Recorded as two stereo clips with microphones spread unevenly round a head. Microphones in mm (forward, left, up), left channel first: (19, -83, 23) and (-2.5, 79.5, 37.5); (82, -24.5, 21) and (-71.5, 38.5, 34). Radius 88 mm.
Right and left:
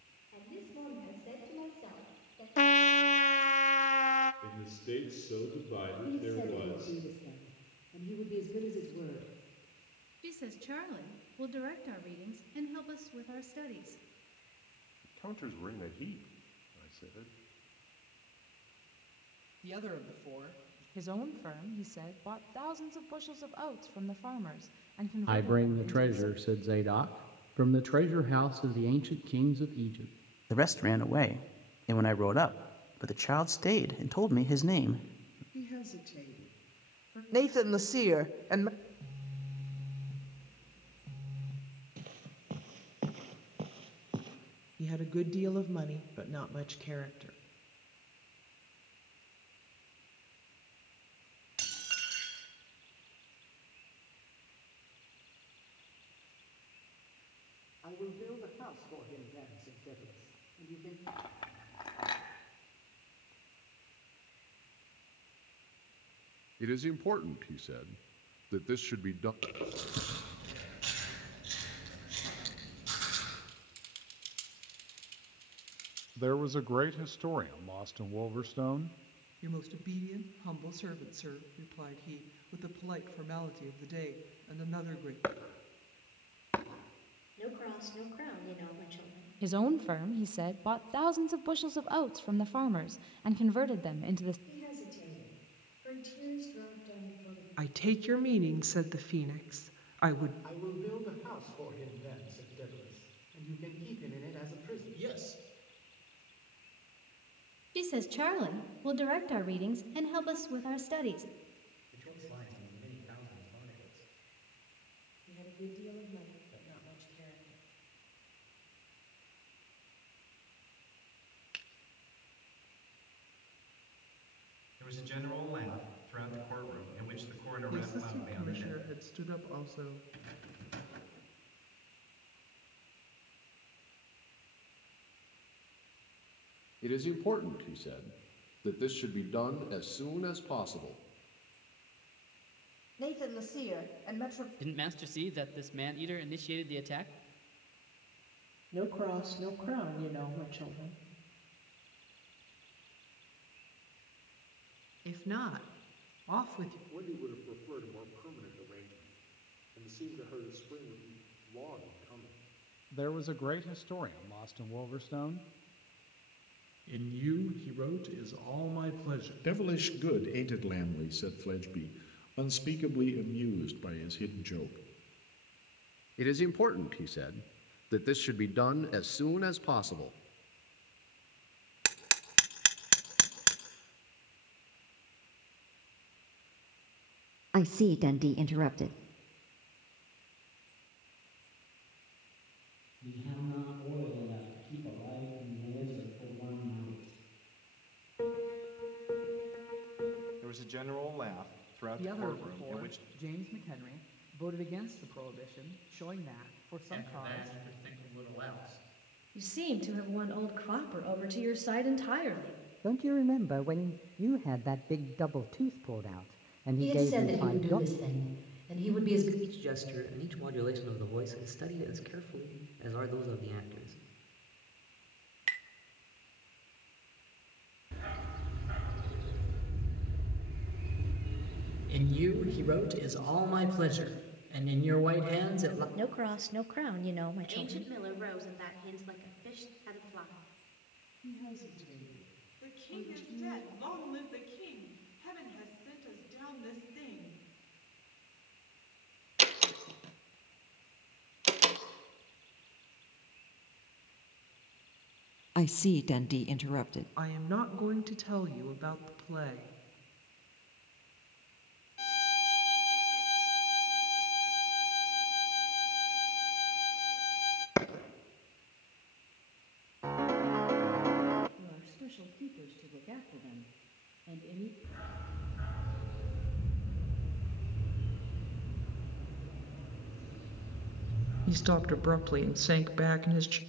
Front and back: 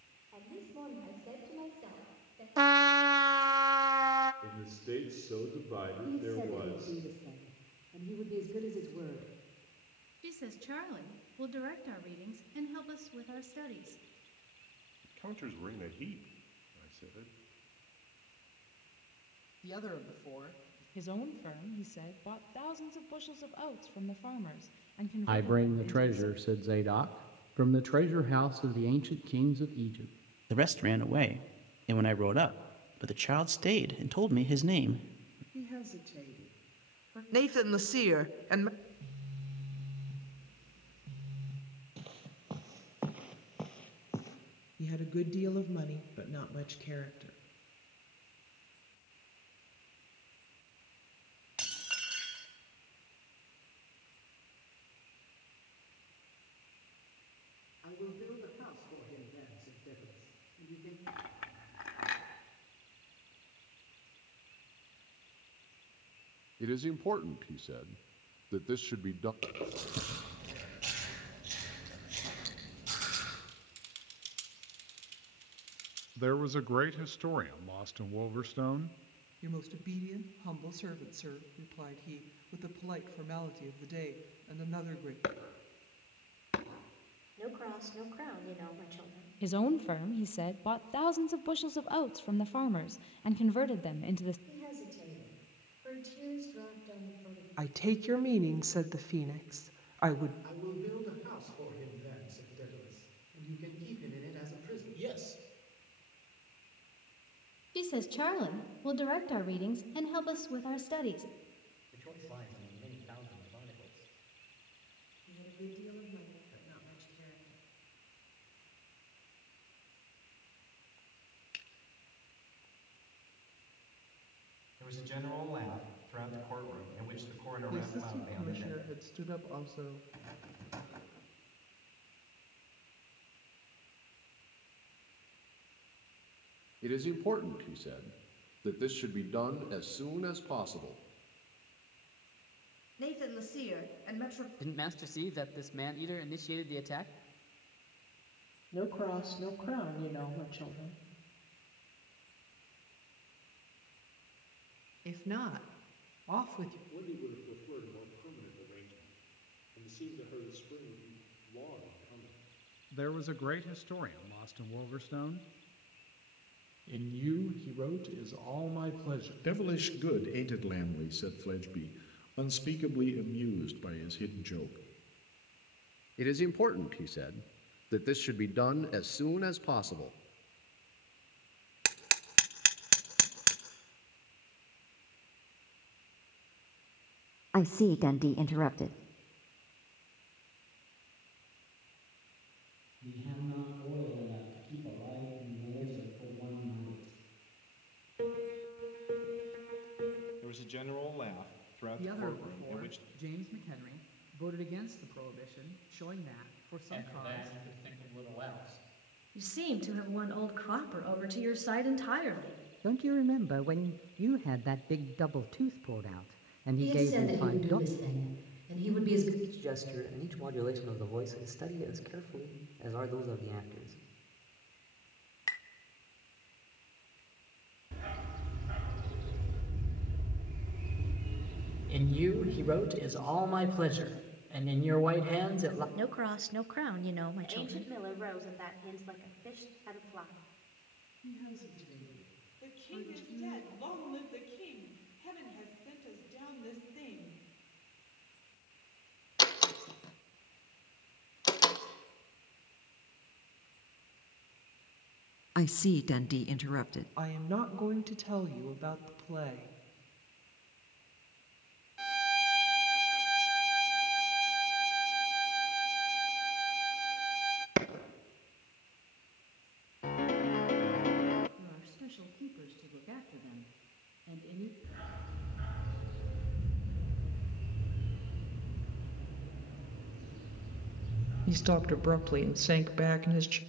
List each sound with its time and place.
0.3 s a woman speaking: 125° right, 4.5 m; by 2.5 s 150° right, 5.5 m
2.6 s a trumpet: 130° right, 0.7 m
4.4 s a man speaking: 130° right, 3.5 m
6.0 s a woman speaking: 135° right, 3 m
10.2 s a woman speaking: 135° left, 2.5 m
15.0 s a man speaking: 150° right, 1.9 m
19.6 s a man speaking: 45° left, 2.5 m
20.9 s a woman speaking: 25° left, 1.6 m
25.3 s a man speaking: 130° left, 0.8 m
30.5 s a man speaking: 155° right, 0.7 m
35.5 s a woman speaking: 125° right, 2.5 m
37.3 s a woman speaking: 170° left, 0.8 m
38.8 s a phone buzzing: 175° left, 2 m
42.0 s footsteps: 120° left, 2 m; by 44.4 s 45° left, 2.0 m
44.8 s a woman speaking: 10° left, 1.5 m
51.6 s dishes clattering: 75° left, 5.5 m
57.8 s a man speaking: 10° right, 3.5 m
61.1 s a clink: 15° right, 1.8 m
66.6 s a man speaking: 95° left, 0.6 m
69.4 s chewing: 115° left, 9 m
73.5 s typing on a keyboard: 135° left, 3 m
76.2 s a man speaking: 165° left, 0.6 m
79.4 s a woman speaking: 125° left, 1.7 m
85.2 s chopping: 5° right, 1.6 m
87.4 s a woman speaking: 130° right, 4 m
89.4 s a woman speaking: 35° left, 0.8 m
94.5 s a woman speaking: 130° right, 7 m
97.6 s a woman speaking: 85° left, 1.2 m
100.4 s a man speaking: 165° right, 6.5 m
105.0 s a man speaking: 110° left, 5.5 m
107.8 s a woman speaking: 40° left, 2 m
111.9 s a man speaking: 80° left, 5.5 m
115.3 s a woman speaking: 35° right, 6 m
121.5 s a finger snap: 15° left, 1.7 m
124.8 s a man speaking: 95° left, 8 m
127.7 s a woman speaking: 90° left, 1.7 m
130.1 s a rattle: 90° left, 2.5 m
136.8 s a man speaking: 140° right, 1.8 m
143.0 s a woman speaking: 15° right, 2.5 m
144.6 s a man speaking: 50° left, 1.2 m
148.7 s a woman speaking: 45° left, 3 m
155.1 s a woman speaking: 115° left, 1.7 m
156.9 s a man speaking: 20° left, 4.5 m
162.9 s a man speaking: 20° right, 0.7 m
166.9 s a man speaking: 95° left, 1.8 m
169.4 s a man speaking: 50° right, 1.8 m
176.2 s a man speaking: 60° right, 0.7 m
181.8 s hammering: 125° left, 0.7 m
187.5 s a woman speaking: 55° left, 0.6 m
193.0 s a man speaking: 145° right, 9.5 m
198.2 s a piano: 155° right, 2.5 m
200.4 s a man speaking: 30° left, 2 m
202.0 s a man speaking: 175° left, 1.7 m
206.9 s a man speaking: 100° left, 8 m
209.3 s a woman speaking: 145° left, 3 m
212.8 s a man speaking: 175° left, 0.6 m
216.8 s a woman speaking: 175° right, 7.5 m
219.4 s a man speaking: 85° left, 4 m
225.5 s tapping: 50° left, 0.7 m
227.9 s a dog barking: 125° left, 1.6 m
231.9 s a man speaking: 75° left, 4.5 m
235.9 s a woman speaking: 145° left, 1.1 m
237.4 s a woman speaking: 80° left, 4 m
241.2 s a woman speaking: 30° right, 9 m
242.6 s a woman speaking: 75° right, 5.5 m
249.4 s a door slam: 45° left, 0.9 m
255.6 s a woman speaking: 30° right, 0.6 m
257.2 s a woman speaking: 105° left, 2 m
262.0 s a violin: 120° right, 0.9 m
267.8 s a clap: 155° right, 1.2 m
270.0 s a piano: 20° left, 0.5 m
271.6 s a woman speaking: 150° left, 2.0 m
274.8 s a dog barking: 160° right, 7.5 m
281.5 s a woman speaking: 115° left, 1.5 m